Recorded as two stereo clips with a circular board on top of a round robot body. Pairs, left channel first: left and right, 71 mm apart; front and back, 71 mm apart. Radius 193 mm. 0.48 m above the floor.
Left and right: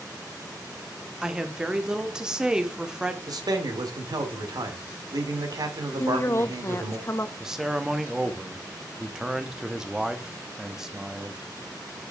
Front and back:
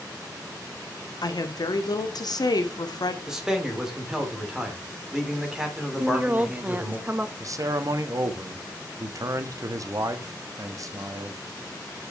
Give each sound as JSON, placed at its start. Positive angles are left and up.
{"t": 1.2, "sound": "a woman speaking", "azimuth_deg": -10, "distance_m": 1.5}
{"t": 3.3, "sound": "a man speaking", "azimuth_deg": -100, "distance_m": 2.5}
{"t": 6.0, "sound": "a woman speaking", "azimuth_deg": 120, "distance_m": 0.9}
{"t": 7.4, "sound": "a man speaking", "azimuth_deg": -170, "distance_m": 1.3}